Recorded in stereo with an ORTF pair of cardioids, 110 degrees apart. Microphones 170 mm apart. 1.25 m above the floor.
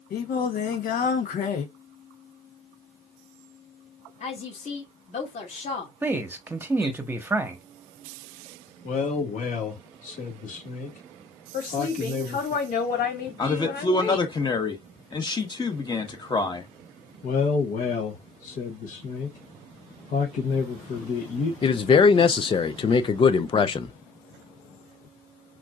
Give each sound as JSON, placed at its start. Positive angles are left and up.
{"t": 0.1, "sound": "singing", "azimuth_deg": 60, "distance_m": 1.0}
{"t": 4.2, "sound": "a woman speaking", "azimuth_deg": 40, "distance_m": 2.0}
{"t": 6.0, "sound": "a man speaking", "azimuth_deg": -15, "distance_m": 1.1}
{"t": 8.8, "sound": "a man speaking", "azimuth_deg": 50, "distance_m": 1.9}
{"t": 11.5, "sound": "a woman speaking", "azimuth_deg": 60, "distance_m": 3.0}
{"t": 13.4, "sound": "a man speaking", "azimuth_deg": 25, "distance_m": 1.2}
{"t": 17.2, "sound": "a man speaking", "azimuth_deg": 50, "distance_m": 1.0}
{"t": 21.6, "sound": "a man speaking", "azimuth_deg": 30, "distance_m": 0.5}